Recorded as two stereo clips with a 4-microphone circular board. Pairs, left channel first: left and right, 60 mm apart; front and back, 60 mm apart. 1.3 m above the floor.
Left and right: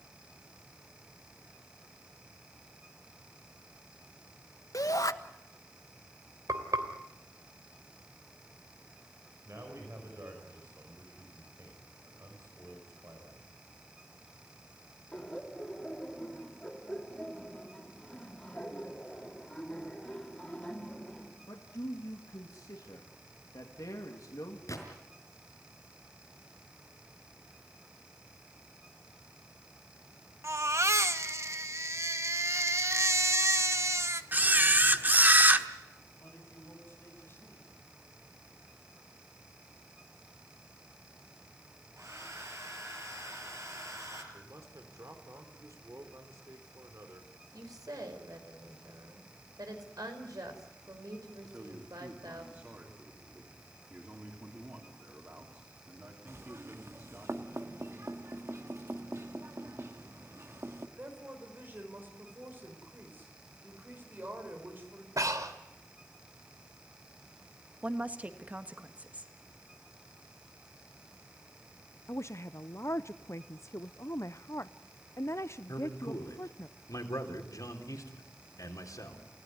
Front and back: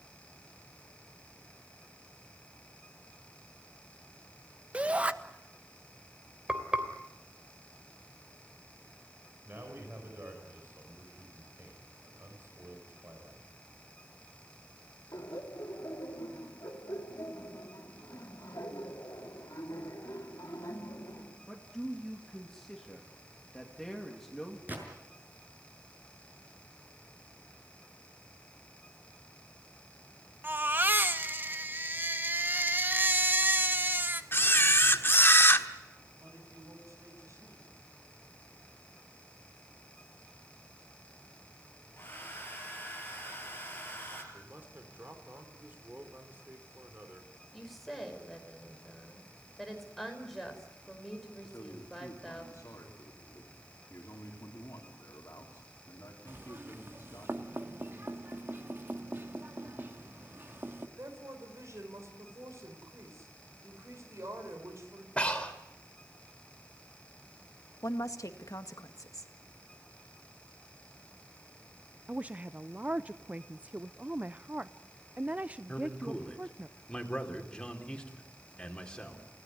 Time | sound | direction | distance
4.7 | a shout | 110° left | 1.4 m
6.5 | frying | 105° right | 3 m
9.4 | a man speaking | 130° right | 5 m
15.1 | laughter | 20° left | 2.5 m
21.5 | a man speaking | 85° left | 2.5 m
24.7 | a gunshot | 120° left | 5.5 m
30.4 | a baby crying | 125° right | 1.1 m
34.3 | a camera shutter | 40° right | 1.2 m
36.2 | a man speaking | 145° left | 8 m
42.0 | a hair dryer | 60° right | 4 m
44.3 | a man speaking | 120° right | 3.5 m
47.5 | a woman speaking | 90° right | 5 m
51.4 | a man speaking | 35° right | 3.5 m
56.3 | knocking | 130° right | 1.5 m
61.0 | a woman speaking | 145° right | 4.5 m
65.2 | breathing | 70° right | 2.5 m
67.8 | a woman speaking | 25° right | 1.7 m
72.1 | a woman speaking | 115° left | 0.5 m
75.7 | a man speaking | 75° left | 3.5 m